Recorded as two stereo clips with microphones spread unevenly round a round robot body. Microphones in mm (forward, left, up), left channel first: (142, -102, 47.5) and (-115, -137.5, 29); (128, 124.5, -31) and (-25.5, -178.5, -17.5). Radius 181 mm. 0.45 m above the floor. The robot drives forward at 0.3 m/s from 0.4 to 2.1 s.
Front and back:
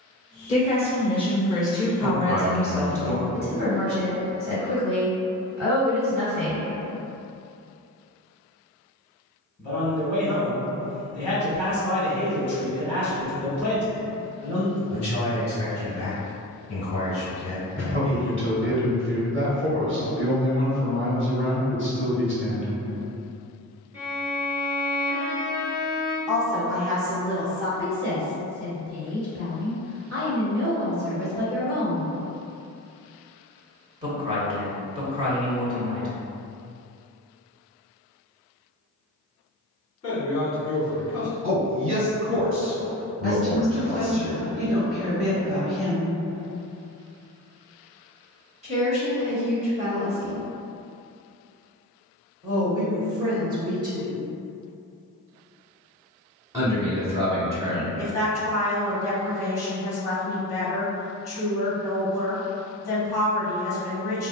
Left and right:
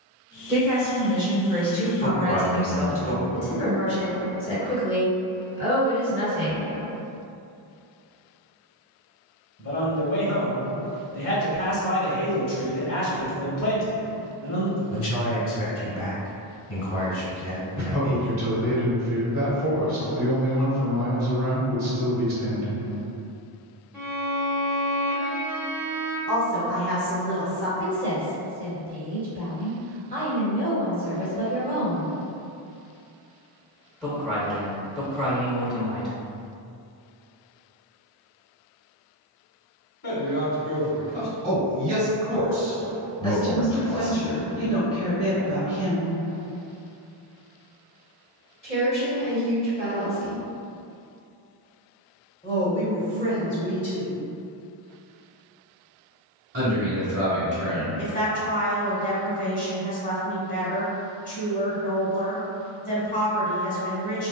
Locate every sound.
0.5 s a woman speaking: 35° right, 1.5 m; by 3.0 s 70° right, 1.4 m
2.0 s a man speaking: 125° left, 1.1 m; by 3.2 s 130° left, 1.1 m
3.3 s a woman speaking: 120° left, 2.0 m
9.6 s a man speaking: 95° left, 1.1 m
14.9 s a man speaking: 75° left, 1.5 m
17.8 s a man speaking: 160° right, 1.6 m
23.9 s a violin: 155° left, 1.2 m
26.3 s a woman speaking: 90° right, 1.6 m
27.8 s a woman speaking: 170° left, 1.8 m
34.0 s a man speaking: 150° left, 0.8 m
40.0 s a man speaking: 85° left, 1.6 m
41.4 s a man speaking: 165° right, 1.9 m
43.2 s a woman speaking: 110° left, 0.8 m
48.6 s a woman speaking: 175° right, 1.2 m
52.4 s a woman speaking: 130° left, 1.2 m
56.5 s a man speaking: 115° right, 1.2 m
58.0 s a woman speaking: 80° left, 0.8 m